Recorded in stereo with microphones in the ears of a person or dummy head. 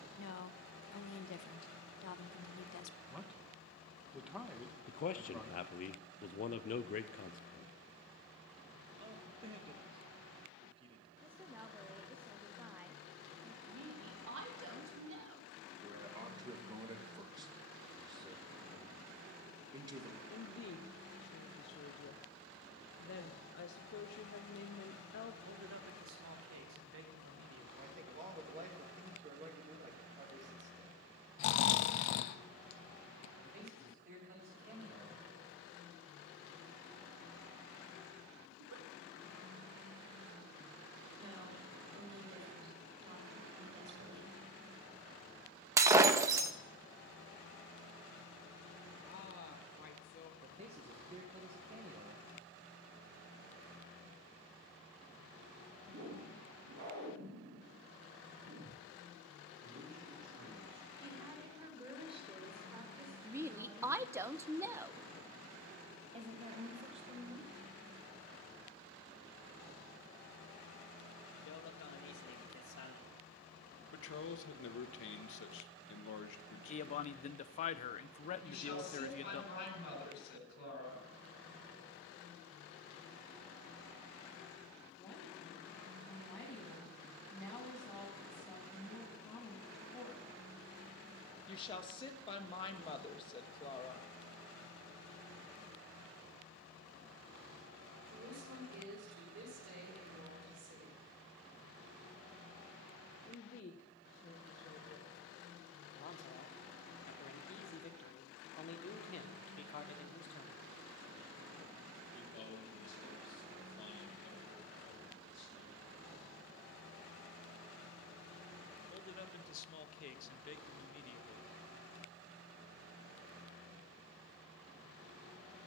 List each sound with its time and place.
0.2 s a woman speaking: 60° left (ahead or behind), 1.0 m
3.1 s a man speaking: centre (ahead or behind), 1.2 m
4.9 s a man speaking: 40° left (ahead or behind), 0.6 m
9.0 s a man speaking: 35° right (ahead or behind), 2 m
11.2 s a woman speaking: 10° right (ahead or behind), 0.6 m
13.7 s a woman speaking: 80° right, 2.5 m
15.8 s a man speaking: 30° right (ahead or behind), 2 m
20.3 s a woman speaking: 55° left (ahead or behind), 0.9 m
25.4 s a man speaking: 60° right (ahead or behind), 1.9 m
27.7 s a man speaking: 45° right (ahead or behind), 2.5 m
31.4 s snoring: 40° left (ahead or behind), 0.6 m
33.4 s a man speaking: 40° right (ahead or behind), 6 m
38.5 s a giggle: 90° right, 2.5 m
41.2 s a woman speaking: 25° right (ahead or behind), 5.5 m
45.8 s breaking glass: 15° right (ahead or behind), 0.7 m
49.0 s a woman speaking: 45° left (ahead or behind), 1.2 m
50.4 s a man speaking: 40° right (ahead or behind), 1.5 m
55.8 s a whoosh: 50° right (ahead or behind), 2.5 m
59.6 s a man speaking: 40° right (ahead or behind), 3.5 m
61.0 s a woman speaking: 25° right (ahead or behind), 3.5 m
63.2 s a woman speaking: 15° right (ahead or behind), 0.7 m
66.1 s a woman speaking: 30° right (ahead or behind), 1.7 m
71.5 s a man speaking: 65° left (ahead or behind), 1.8 m
73.9 s a man speaking: 70° left (ahead or behind), 1.3 m
76.7 s a man speaking: 35° left (ahead or behind), 0.7 m
78.4 s a woman speaking: 50° left (ahead or behind), 9 m
84.9 s a woman speaking: 20° left (ahead or behind), 7.5 m
91.5 s a woman speaking: 25° left (ahead or behind), 1.6 m
98.1 s a woman speaking: 50° right (ahead or behind), 5 m
103.2 s a woman speaking: 35° left (ahead or behind), 1.1 m
105.9 s a man speaking: 40° left (ahead or behind), 1.3 m
112.1 s a man speaking: 40° left (ahead or behind), 8 m
118.9 s a man speaking: 40° left (ahead or behind), 0.9 m